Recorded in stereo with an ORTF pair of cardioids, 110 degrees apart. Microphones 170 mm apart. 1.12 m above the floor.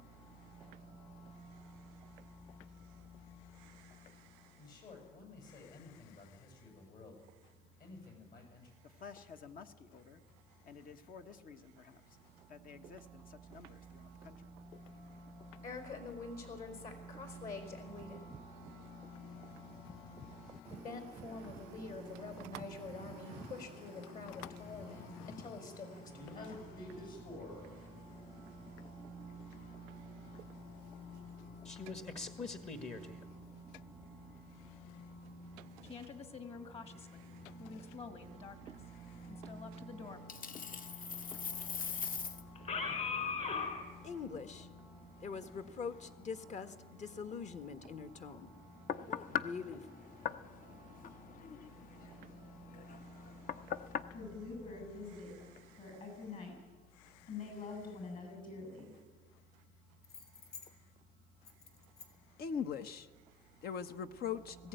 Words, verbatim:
In short, one may say anything about the history of the world, anything that might enter. The flesh has a musky odor, and it is for this reason, perhaps, that they exist in such numbers throughout the country. Erica and the Wind Children sat cross-legged and waited. The bent form of the leader of the rebel Majorite army pushed through the crowd of tall men until he stood next to her. She was exquisitely dear to him. She entered the sitting room cautiously, moving slowly in the darkness, and stole up to the door. English. There was reproach, disgust, disillusionment in her tone. Not really. The Bluebird visited her every night, and they loved one another dearly. English. There was reproach,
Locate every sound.
4.6 s a man speaking: 60° left, 8 m
8.8 s a man speaking: 60° left, 1.5 m
15.6 s a woman speaking: 60° left, 5 m
20.7 s a woman speaking: 55° left, 4.5 m
26.1 s a man speaking: 55° left, 10 m
31.6 s a man speaking: 40° left, 1.6 m
35.8 s a woman speaking: 40° left, 2 m
40.3 s a dropped coin: 60° left, 1.5 m
42.5 s a scream: 45° left, 5.5 m
44.0 s a woman speaking: 45° left, 1.5 m
48.9 s knocking: 55° left, 0.9 m
54.1 s a woman speaking: 55° left, 8.5 m
60.0 s keys jangling: 65° left, 3 m
62.4 s a woman speaking: 70° left, 1.2 m